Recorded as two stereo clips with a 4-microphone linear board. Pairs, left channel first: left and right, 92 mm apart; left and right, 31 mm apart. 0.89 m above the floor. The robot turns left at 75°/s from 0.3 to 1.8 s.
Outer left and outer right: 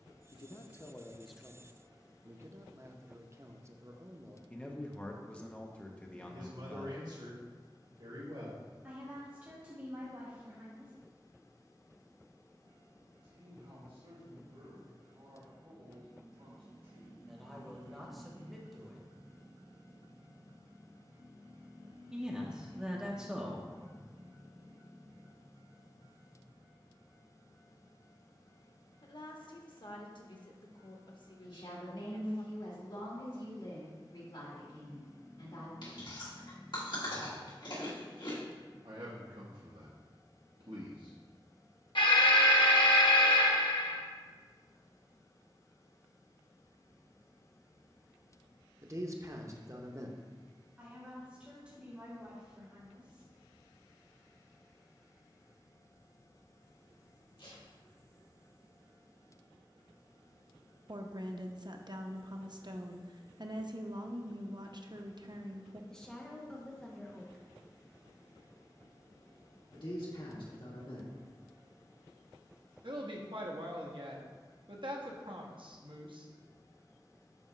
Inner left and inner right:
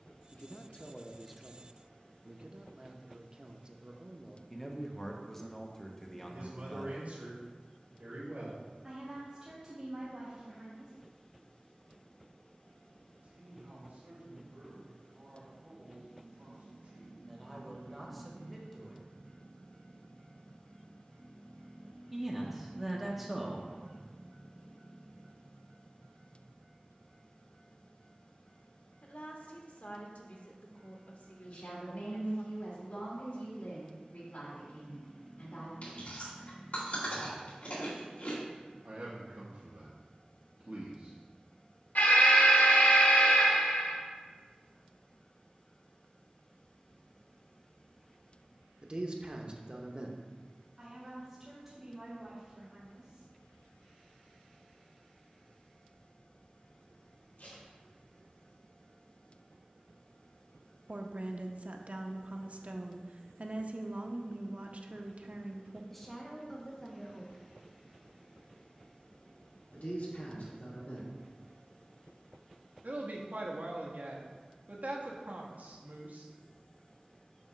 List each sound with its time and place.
0.3 s a man speaking: 70° left, 0.6 m; by 4.4 s 40° right, 0.6 m
4.5 s a man speaking: 15° left (ahead or behind), 0.8 m
6.2 s a man speaking: 60° right (ahead or behind), 2.5 m
8.8 s a woman speaking: 25° right (ahead or behind), 1.7 m
13.2 s a man speaking: 80° right, 3 m
17.3 s a man speaking: centre (ahead or behind), 1.0 m
22.1 s a man speaking: 10° right (ahead or behind), 0.7 m
29.0 s a woman speaking: 60° left (ahead or behind), 1.0 m
31.4 s a woman speaking: 65° left (ahead or behind), 2.5 m
35.8 s chewing: 65° left (ahead or behind), 2.5 m
38.9 s a man speaking: 65° right (ahead or behind), 0.9 m
42.0 s an alarm: 70° left (ahead or behind), 1.0 m
48.8 s a man speaking: 35° right (ahead or behind), 0.7 m
50.8 s a woman speaking: 15° right (ahead or behind), 1.8 m
57.4 s tape being pulled: 80° left, 2 m
60.9 s a woman speaking: 55° right (ahead or behind), 0.6 m
65.9 s a woman speaking: 10° left (ahead or behind), 1.1 m
69.7 s a man speaking: 65° left (ahead or behind), 2.0 m
72.8 s a woman speaking: 70° right (ahead or behind), 1.1 m